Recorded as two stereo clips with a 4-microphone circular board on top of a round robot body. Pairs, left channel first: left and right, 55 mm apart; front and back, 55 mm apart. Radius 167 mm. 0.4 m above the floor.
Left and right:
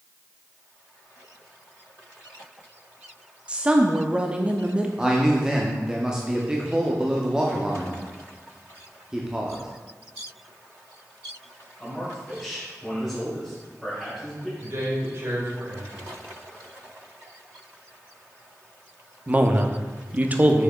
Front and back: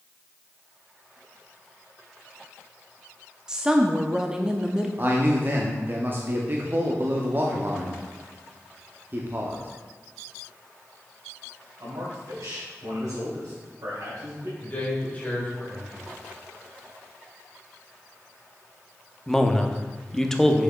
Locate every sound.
3.5 s a woman speaking: 125° right, 0.9 m
5.0 s a man speaking: 160° right, 1.1 m
11.8 s a man speaking: straight behind, 3 m
14.6 s a man speaking: 55° right, 3.5 m
19.3 s a man speaking: 75° right, 1.0 m